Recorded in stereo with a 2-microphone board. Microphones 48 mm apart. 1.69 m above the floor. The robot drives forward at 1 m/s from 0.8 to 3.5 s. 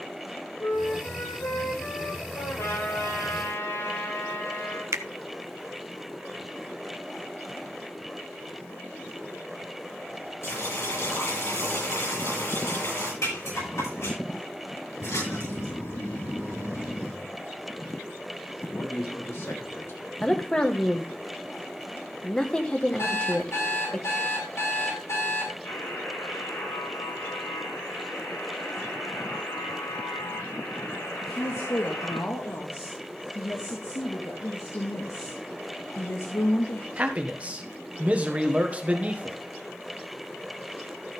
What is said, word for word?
I looked around the room. Nothing had been added to it. Ex- Feels like in all else, he has succeeded at least in this. In this wound, happiness, misery lurks beneath it.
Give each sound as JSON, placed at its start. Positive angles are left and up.
{"t": 0.6, "sound": "a flute", "side_deg": 65, "distance_m": 2.5}
{"t": 2.4, "sound": "a trumpet", "side_deg": 90, "distance_m": 7.5}
{"t": 4.9, "sound": "a finger snap", "side_deg": -70, "distance_m": 0.7}
{"t": 10.4, "sound": "boiling", "side_deg": 70, "distance_m": 7.0}
{"t": 13.2, "sound": "a rattle", "side_deg": 80, "distance_m": 7.5}
{"t": 15.0, "sound": "a splash", "side_deg": 80, "distance_m": 7.0}
{"t": 18.6, "sound": "a man speaking", "side_deg": 60, "distance_m": 3.0}
{"t": 20.2, "sound": "a woman speaking", "side_deg": 20, "distance_m": 1.3}
{"t": 23.0, "sound": "an alarm clock", "side_deg": 80, "distance_m": 6.0}
{"t": 25.6, "sound": "a buzzer", "side_deg": 60, "distance_m": 5.5}
{"t": 31.2, "sound": "a woman speaking", "side_deg": 70, "distance_m": 1.7}
{"t": 37.0, "sound": "a man speaking", "side_deg": -30, "distance_m": 1.6}